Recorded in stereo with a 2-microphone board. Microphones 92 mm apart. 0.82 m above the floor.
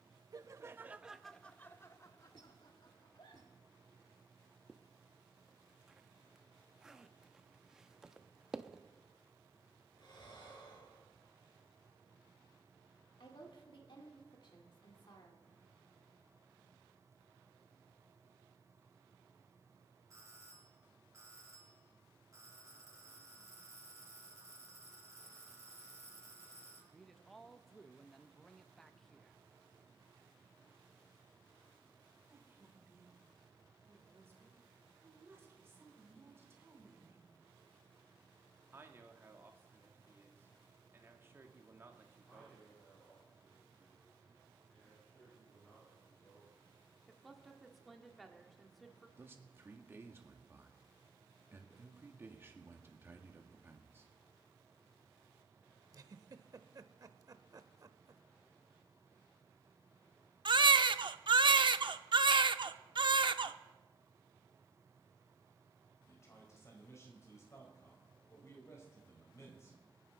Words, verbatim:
I vote for the end of afflictions and sorrow. Read it all through and then bring it back here. There must be something more to tell me. I know how obstinate he is, and I'm sure he will not let you go. It fluffed up its splendid feathers and stood for... Thus three days went by, and every day she went and tidied up the palace. They tried to send a mission to Stalka, but we arrested them at Minsk.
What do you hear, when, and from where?
0.3 s laughter: 45° right (ahead or behind), 0.6 m; by 3.3 s 55° left (ahead or behind), 1.3 m
2.3 s a squeak: 50° left (ahead or behind), 6.5 m
4.7 s a zipper: 5° right (ahead or behind), 0.7 m
10.0 s breathing: 50° left (ahead or behind), 4.5 m
13.2 s a woman speaking: 60° left (ahead or behind), 2.5 m
20.1 s a doorbell: 35° right (ahead or behind), 2 m
26.9 s a man speaking: 5° left (ahead or behind), 0.7 m
32.3 s a woman speaking: 25° right (ahead or behind), 3 m
38.7 s a man speaking: 25° right (ahead or behind), 1.6 m
42.3 s a man speaking: 15° left (ahead or behind), 8.5 m
47.1 s a woman speaking: centre (ahead or behind), 1.7 m
49.2 s a man speaking: 25° right (ahead or behind), 1.7 m
55.9 s a giggle: 40° right (ahead or behind), 0.7 m
60.5 s a baby crying: 60° right (ahead or behind), 0.5 m
66.1 s a man speaking: 30° left (ahead or behind), 4.5 m